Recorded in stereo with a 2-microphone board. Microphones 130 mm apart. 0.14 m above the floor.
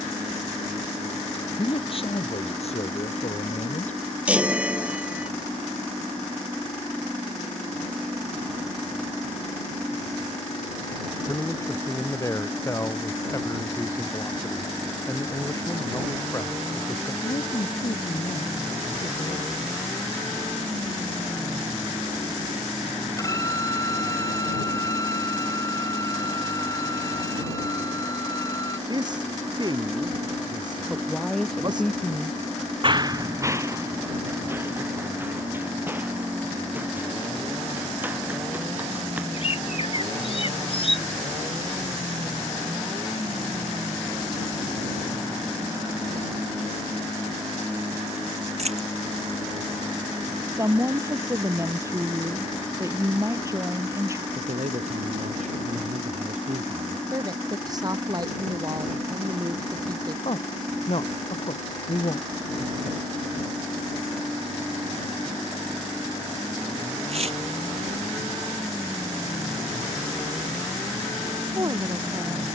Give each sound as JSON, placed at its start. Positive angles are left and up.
{"t": 1.6, "sound": "a man speaking", "side_deg": 45}
{"t": 4.3, "sound": "a chime", "side_deg": -10}
{"t": 11.3, "sound": "a man speaking", "side_deg": 25}
{"t": 17.2, "sound": "a woman speaking", "side_deg": 50}
{"t": 23.2, "sound": "a violin", "side_deg": 25}
{"t": 28.9, "sound": "a man speaking", "side_deg": -35}
{"t": 30.9, "sound": "a woman speaking", "side_deg": 0}
{"t": 32.8, "sound": "running footsteps", "side_deg": -45}
{"t": 39.3, "sound": "a bird", "side_deg": 50}
{"t": 48.6, "sound": "a dropped coin", "side_deg": -55}
{"t": 50.6, "sound": "a woman speaking", "side_deg": -20}
{"t": 54.4, "sound": "a man speaking", "side_deg": -70}
{"t": 57.1, "sound": "a woman speaking", "side_deg": -30}
{"t": 60.2, "sound": "a woman speaking", "side_deg": 50}
{"t": 67.1, "sound": "tearing paper", "side_deg": -55}
{"t": 71.5, "sound": "a woman speaking", "side_deg": -30}